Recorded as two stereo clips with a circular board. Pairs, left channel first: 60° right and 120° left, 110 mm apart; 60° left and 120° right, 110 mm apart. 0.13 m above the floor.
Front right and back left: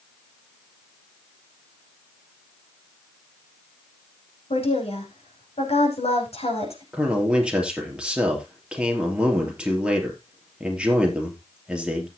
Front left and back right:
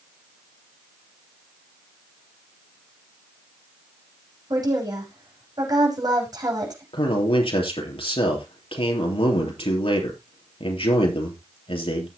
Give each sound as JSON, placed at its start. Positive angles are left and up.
{"t": 4.5, "sound": "a woman speaking", "azimuth_deg": -70, "distance_m": 6.0}
{"t": 6.9, "sound": "a man speaking", "azimuth_deg": 40, "distance_m": 3.0}